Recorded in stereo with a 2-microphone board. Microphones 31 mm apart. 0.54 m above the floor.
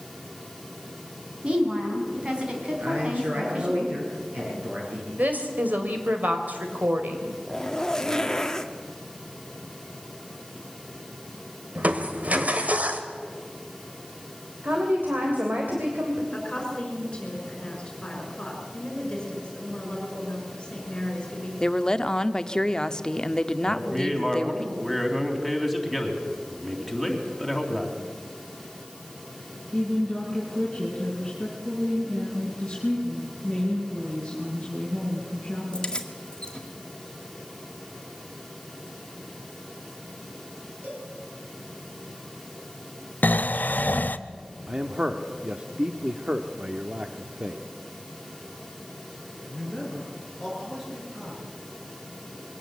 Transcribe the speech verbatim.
Meanwhile, the President could proclaim... I'm sure I can go either. And Dorothy. This is a LibriVox recording. How many times am I to be complete? A costly inventory pronounced five o'clock. And in the distance, the more lovable note of Saint Mary's could be... They were led on by curiosity, and they did not believe that they would be... We're going to pay a visit together. Maybe too late, but I hope not. Even Doctor Pritchett had respectfully and discreetly made inquiries on his way home from chapel. I am hurt, yes, deeply hurt by your lack of faith. Remember, I'll always be proud.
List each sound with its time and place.
1.4 s a woman speaking: 35° right (ahead or behind), 4.5 m
2.8 s a man speaking: 60° right (ahead or behind), 9.5 m
5.2 s a woman speaking: 60° right (ahead or behind), 2.5 m
7.5 s a zipper: 20° left (ahead or behind), 1.0 m
11.8 s crushing: 50° right (ahead or behind), 1.7 m
14.6 s a woman speaking: 65° right (ahead or behind), 3 m
16.3 s a woman speaking: 30° left (ahead or behind), 5.5 m
21.6 s a woman speaking: 20° left (ahead or behind), 0.8 m
23.7 s a man speaking: 5° right (ahead or behind), 3.5 m
29.7 s a woman speaking: 15° left (ahead or behind), 5.5 m
35.7 s keys jangling: 25° left (ahead or behind), 1.8 m
40.8 s a cowbell: 65° right (ahead or behind), 10 m
43.2 s snoring: 65° left (ahead or behind), 0.6 m
44.7 s a man speaking: 30° right (ahead or behind), 1.1 m
49.5 s a man speaking: 10° right (ahead or behind), 7.5 m